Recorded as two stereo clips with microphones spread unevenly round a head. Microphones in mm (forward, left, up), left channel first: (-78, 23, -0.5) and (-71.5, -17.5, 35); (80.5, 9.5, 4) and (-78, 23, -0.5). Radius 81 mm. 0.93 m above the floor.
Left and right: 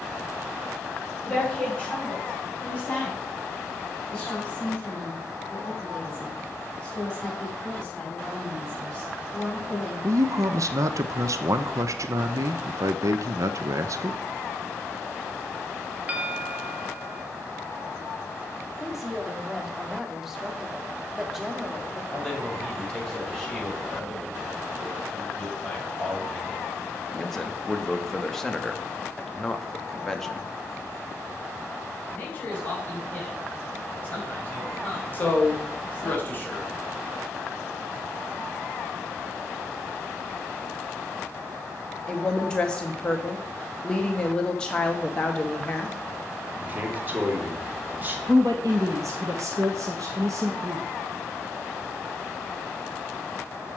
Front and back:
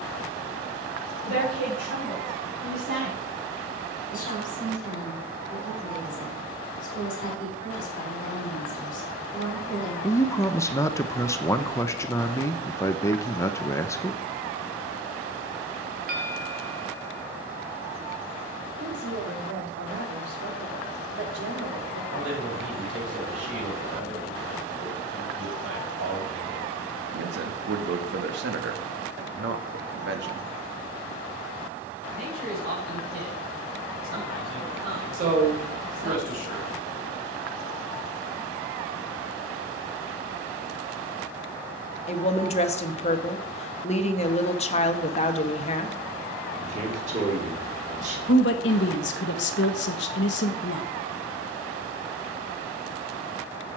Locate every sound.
1.2 s a woman speaking: 165° left, 4.5 m; by 3.2 s 145° left, 5 m
4.1 s a woman speaking: 30° left, 3 m
10.0 s a man speaking: 55° right, 0.5 m
16.1 s a bell: 160° right, 1.8 m
18.8 s a woman speaking: 175° right, 2.5 m
22.1 s a man speaking: 165° left, 6.5 m
27.1 s a man speaking: 165° left, 1.4 m
32.1 s a man speaking: 145° left, 4.5 m
35.1 s a man speaking: 135° left, 3 m
42.1 s a woman speaking: 45° left, 1.0 m
46.6 s a man speaking: 140° right, 2.5 m
48.3 s a woman speaking: 20° right, 0.8 m